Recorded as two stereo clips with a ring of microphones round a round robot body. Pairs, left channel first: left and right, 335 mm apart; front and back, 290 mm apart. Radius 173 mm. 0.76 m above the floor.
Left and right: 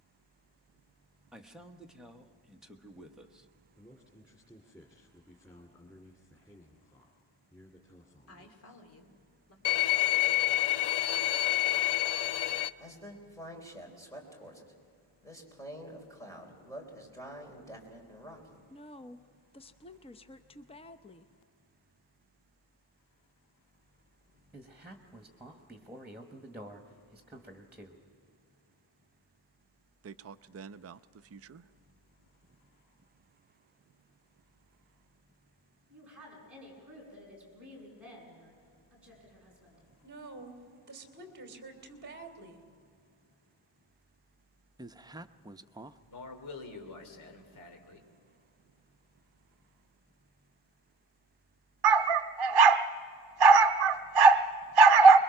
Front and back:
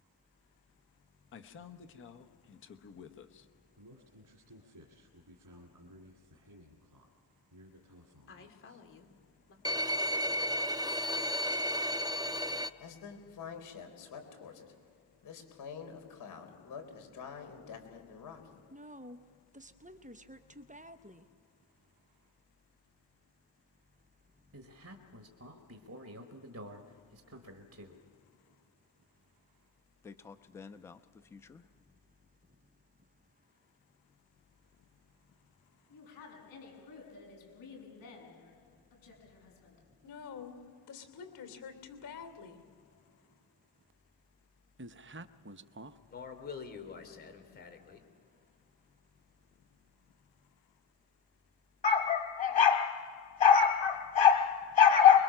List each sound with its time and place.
1.3 s a man speaking: straight ahead, 1.2 m
3.8 s a man speaking: 170° left, 2 m
8.3 s a woman speaking: 45° left, 3 m
9.7 s a violin: 100° left, 0.7 m
12.8 s a man speaking: 10° left, 4 m
18.7 s a woman speaking: 145° left, 0.7 m
24.5 s a man speaking: 175° right, 1.4 m
30.0 s a man speaking: 75° right, 0.5 m
35.9 s a woman speaking: 5° right, 7.5 m
40.0 s a woman speaking: 30° right, 3 m
44.8 s a man speaking: 165° right, 0.6 m
46.1 s a man speaking: 55° left, 3 m
51.8 s a dog barking: 70° right, 1.1 m